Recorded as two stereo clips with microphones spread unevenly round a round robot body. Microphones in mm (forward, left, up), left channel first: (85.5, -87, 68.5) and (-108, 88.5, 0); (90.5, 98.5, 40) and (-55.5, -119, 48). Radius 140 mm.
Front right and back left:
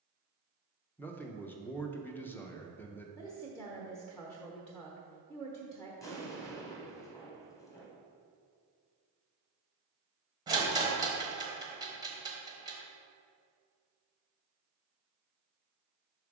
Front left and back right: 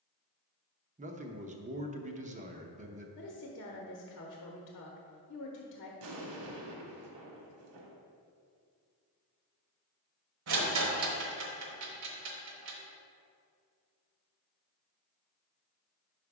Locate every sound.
1.0 s a man speaking: 145° right, 0.8 m
3.2 s a woman speaking: 60° left, 1.0 m
6.0 s an explosion: 120° right, 1.1 m
10.5 s a rattle: 150° right, 1.1 m